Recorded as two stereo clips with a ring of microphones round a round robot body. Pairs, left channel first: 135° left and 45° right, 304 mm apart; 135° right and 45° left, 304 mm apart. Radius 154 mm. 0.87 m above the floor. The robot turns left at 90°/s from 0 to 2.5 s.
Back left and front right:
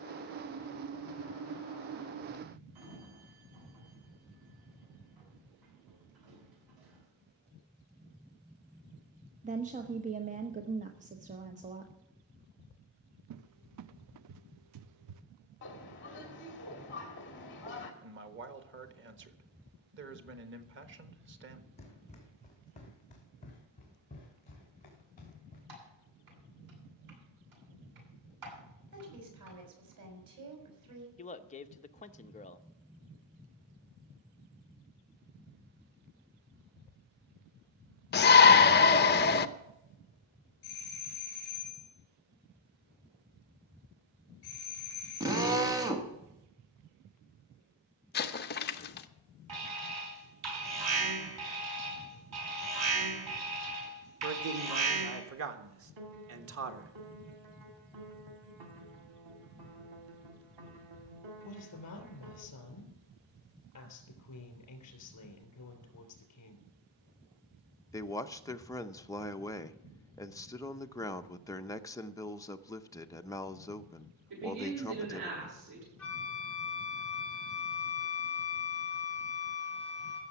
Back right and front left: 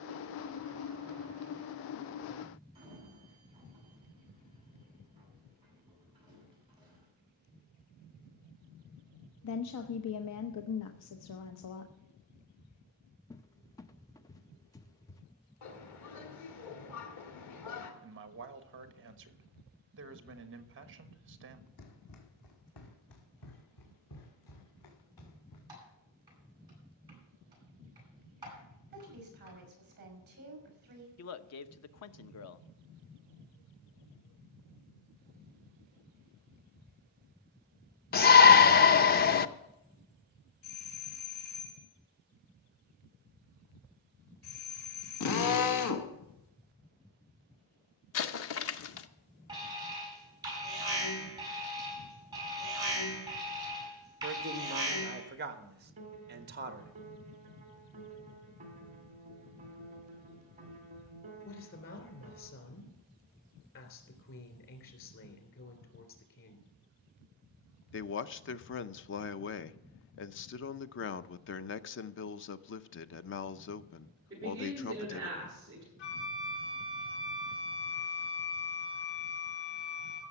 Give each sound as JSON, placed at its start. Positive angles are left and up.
{"t": 2.8, "sound": "a sliding door", "azimuth_deg": -30, "distance_m": 8.0}
{"t": 9.4, "sound": "a woman speaking", "azimuth_deg": -110, "distance_m": 1.0}
{"t": 13.3, "sound": "a cupboard door", "azimuth_deg": -55, "distance_m": 0.5}
{"t": 15.6, "sound": "a bird", "azimuth_deg": -170, "distance_m": 2.0}
{"t": 18.0, "sound": "a man speaking", "azimuth_deg": 0, "distance_m": 1.4}
{"t": 21.8, "sound": "running footsteps", "azimuth_deg": -155, "distance_m": 2.5}
{"t": 25.7, "sound": "typing on a keyboard", "azimuth_deg": -35, "distance_m": 10.0}
{"t": 28.9, "sound": "a woman speaking", "azimuth_deg": -15, "distance_m": 6.0}
{"t": 31.2, "sound": "a man speaking", "azimuth_deg": -160, "distance_m": 0.8}
{"t": 38.1, "sound": "a shout", "azimuth_deg": 180, "distance_m": 0.8}
{"t": 40.6, "sound": "a doorbell", "azimuth_deg": 180, "distance_m": 4.5}
{"t": 45.2, "sound": "a drill", "azimuth_deg": -120, "distance_m": 1.6}
{"t": 48.1, "sound": "an explosion", "azimuth_deg": -170, "distance_m": 0.8}
{"t": 49.5, "sound": "an alarm", "azimuth_deg": -35, "distance_m": 6.5}
{"t": 54.2, "sound": "a man speaking", "azimuth_deg": -10, "distance_m": 1.4}
{"t": 56.0, "sound": "a piano", "azimuth_deg": -25, "distance_m": 2.0}
{"t": 61.4, "sound": "a woman speaking", "azimuth_deg": 175, "distance_m": 3.5}
{"t": 67.9, "sound": "a man speaking", "azimuth_deg": -150, "distance_m": 0.7}
{"t": 74.3, "sound": "a woman speaking", "azimuth_deg": -35, "distance_m": 9.5}
{"t": 76.0, "sound": "a flute", "azimuth_deg": -140, "distance_m": 6.0}